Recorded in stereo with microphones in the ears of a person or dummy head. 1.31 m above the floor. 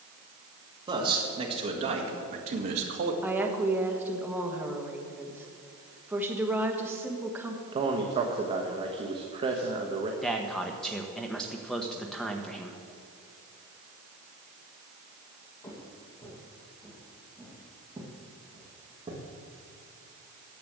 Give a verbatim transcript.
Thus, next to a dike, bituminous coal. I acquiesced in all her arrangements, for she derived a simple comfort. Tony talks about it like he was present at the wedding. Dad caught it too, and it must be close to the time for him.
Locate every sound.
0.9 s a man speaking: 25° right (ahead or behind), 2.5 m; by 3.1 s 60° right (ahead or behind), 1.8 m
3.2 s a woman speaking: 10° right (ahead or behind), 1.5 m
7.7 s a man speaking: 35° right (ahead or behind), 1.0 m
10.2 s a man speaking: centre (ahead or behind), 1.0 m
15.6 s footsteps: 15° left (ahead or behind), 3 m; by 19.2 s 30° right (ahead or behind), 3 m